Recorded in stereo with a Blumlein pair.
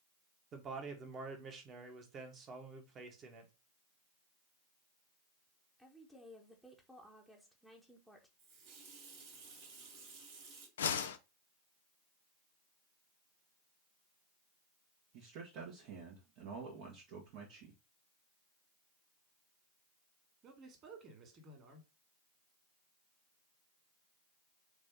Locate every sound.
0.5 s a man speaking: 25° right, 1.7 m
5.8 s a woman speaking: 5° right, 1.4 m
8.4 s a running tap: 50° right, 2.5 m
10.8 s a whoosh: 65° left, 0.7 m
15.1 s a man speaking: 45° right, 1.6 m
20.4 s a man speaking: 30° right, 2.5 m